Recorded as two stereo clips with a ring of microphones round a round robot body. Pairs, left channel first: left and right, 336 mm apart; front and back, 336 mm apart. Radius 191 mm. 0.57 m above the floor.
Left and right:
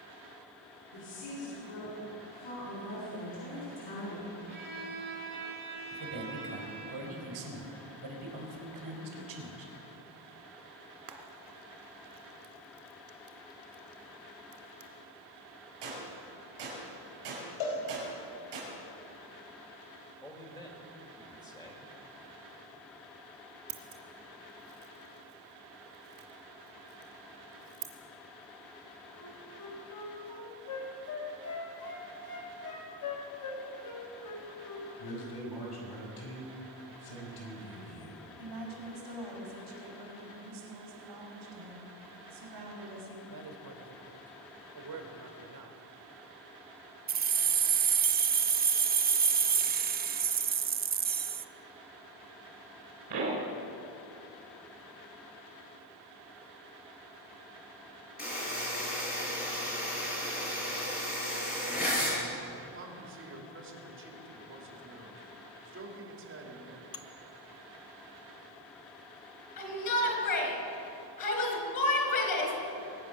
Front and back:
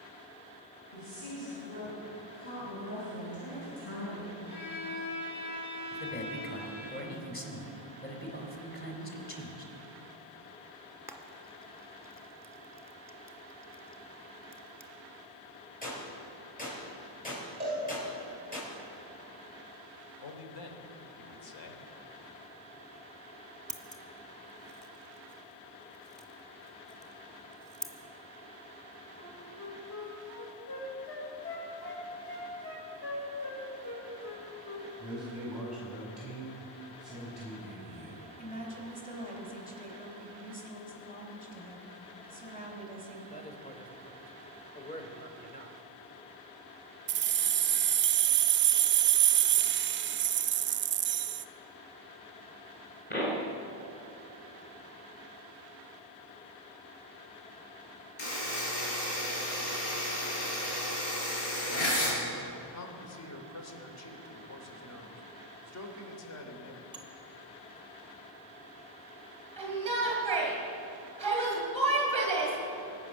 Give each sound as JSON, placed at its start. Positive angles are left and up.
{"t": 0.9, "sound": "a woman speaking", "azimuth_deg": 70, "distance_m": 7.0}
{"t": 4.5, "sound": "a violin", "azimuth_deg": -60, "distance_m": 6.5}
{"t": 5.9, "sound": "a man speaking", "azimuth_deg": -60, "distance_m": 3.5}
{"t": 11.1, "sound": "frying", "azimuth_deg": -100, "distance_m": 1.6}
{"t": 15.8, "sound": "a gunshot", "azimuth_deg": -65, "distance_m": 5.5}
{"t": 17.6, "sound": "a cowbell", "azimuth_deg": 90, "distance_m": 5.0}
{"t": 20.2, "sound": "a man speaking", "azimuth_deg": 10, "distance_m": 1.9}
{"t": 23.7, "sound": "scissors", "azimuth_deg": -90, "distance_m": 1.8}
{"t": 29.2, "sound": "a flute", "azimuth_deg": 55, "distance_m": 2.5}
{"t": 35.0, "sound": "a man speaking", "azimuth_deg": 90, "distance_m": 5.5}
{"t": 38.4, "sound": "a woman speaking", "azimuth_deg": -65, "distance_m": 4.5}
{"t": 43.3, "sound": "a woman speaking", "azimuth_deg": -65, "distance_m": 1.9}
{"t": 47.1, "sound": "keys jangling", "azimuth_deg": -140, "distance_m": 0.6}
{"t": 53.1, "sound": "a pop", "azimuth_deg": -60, "distance_m": 3.5}
{"t": 58.2, "sound": "a buzzer", "azimuth_deg": 20, "distance_m": 5.5}
{"t": 62.7, "sound": "a man speaking", "azimuth_deg": -35, "distance_m": 2.5}
{"t": 66.9, "sound": "dishes clattering", "azimuth_deg": 105, "distance_m": 0.9}
{"t": 69.6, "sound": "a shout", "azimuth_deg": 105, "distance_m": 4.0}